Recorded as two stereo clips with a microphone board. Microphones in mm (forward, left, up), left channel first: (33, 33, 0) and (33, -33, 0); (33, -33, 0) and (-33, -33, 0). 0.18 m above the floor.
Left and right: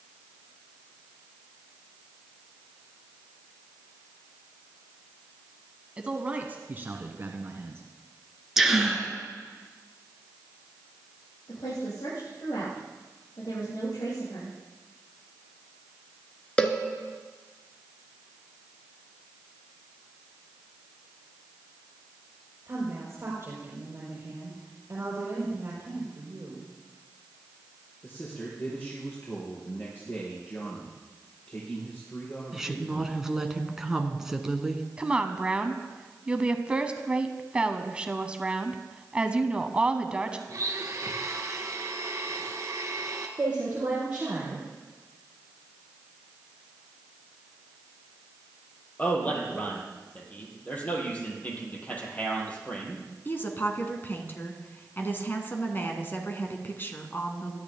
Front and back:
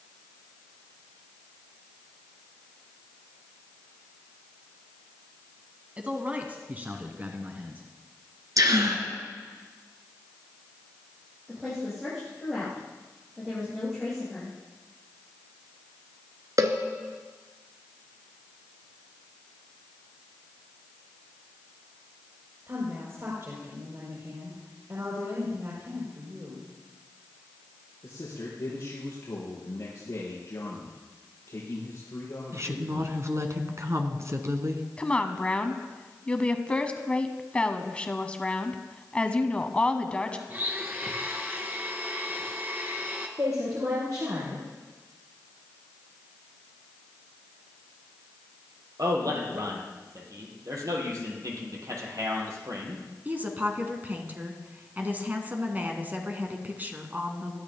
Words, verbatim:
It's all right, he shouted, grabbing my hand. The place was searched throughout, but there was no trace of her. Come now, stop joking and lend a hand, and I'll do anything I can for you. The sister did as she was told. The next day, Johnny, taking his three dogs... I should not have let him come, said Lily. Come on, Brown. You'll be a first-rate fellow to show us round, as you know all the Dutch... Say such a little child. Oh, let it run, said he. There's no use in thinking to catch a hare on the spring. He is a popular painter, and as handsome a man as ever had a picture on the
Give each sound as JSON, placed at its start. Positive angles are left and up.
{"t": 6.0, "sound": "a man speaking", "azimuth_deg": -140, "distance_m": 1.2}
{"t": 8.6, "sound": "a gasp", "azimuth_deg": -170, "distance_m": 2.5}
{"t": 11.5, "sound": "a woman speaking", "azimuth_deg": 95, "distance_m": 8.5}
{"t": 16.6, "sound": "a cowbell", "azimuth_deg": 160, "distance_m": 1.8}
{"t": 22.7, "sound": "a woman speaking", "azimuth_deg": -135, "distance_m": 5.5}
{"t": 28.0, "sound": "a man speaking", "azimuth_deg": 35, "distance_m": 4.0}
{"t": 32.5, "sound": "a woman speaking", "azimuth_deg": -170, "distance_m": 1.6}
{"t": 35.0, "sound": "a woman speaking", "azimuth_deg": -45, "distance_m": 1.1}
{"t": 40.5, "sound": "a blender", "azimuth_deg": -120, "distance_m": 1.8}
{"t": 43.4, "sound": "a woman speaking", "azimuth_deg": -155, "distance_m": 5.0}
{"t": 49.0, "sound": "a man speaking", "azimuth_deg": 155, "distance_m": 5.0}
{"t": 53.2, "sound": "a woman speaking", "azimuth_deg": 130, "distance_m": 1.9}